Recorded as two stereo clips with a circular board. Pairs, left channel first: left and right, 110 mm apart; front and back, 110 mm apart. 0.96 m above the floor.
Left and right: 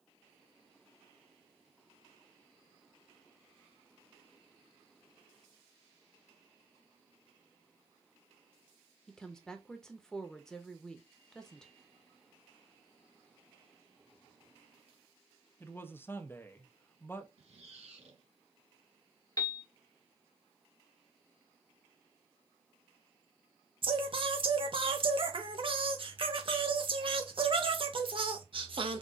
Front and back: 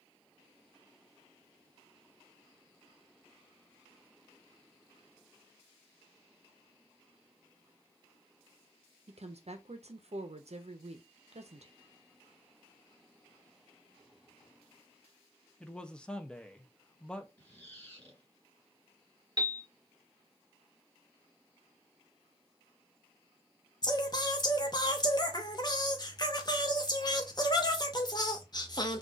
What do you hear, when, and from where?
9.1 s a woman speaking: 175° left, 0.6 m
15.6 s a man speaking: 65° left, 0.5 m
17.4 s a squeak: 75° right, 2.5 m
19.4 s a piano: 140° left, 0.6 m
23.8 s singing: 50° right, 0.7 m